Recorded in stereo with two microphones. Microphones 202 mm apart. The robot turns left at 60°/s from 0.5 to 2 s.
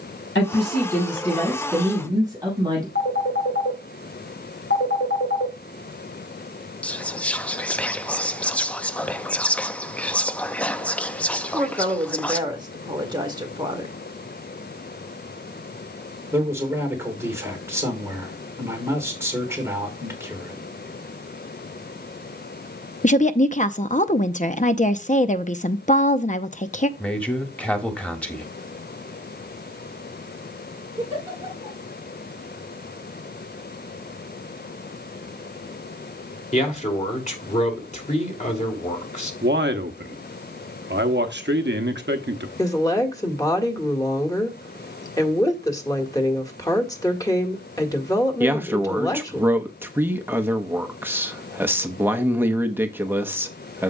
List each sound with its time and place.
0.3 s a woman speaking: 70° left, 6.5 m; by 2.9 s 20° right, 6.5 m
3.0 s a phone ringing: 80° left, 2.5 m
6.8 s whispering: 5° left (ahead or behind), 0.6 m
11.4 s a woman speaking: 20° right (ahead or behind), 2 m
16.3 s a man speaking: 15° right (ahead or behind), 3 m
23.0 s a woman speaking: 40° left (ahead or behind), 0.7 m
27.0 s a man speaking: 5° left (ahead or behind), 1.6 m
31.0 s a giggle: 20° right (ahead or behind), 8 m
36.5 s a man speaking: 35° left (ahead or behind), 2.5 m
39.4 s a man speaking: 60° right (ahead or behind), 0.9 m
42.6 s a woman speaking: 15° left (ahead or behind), 1.7 m
48.4 s a man speaking: 10° right (ahead or behind), 0.8 m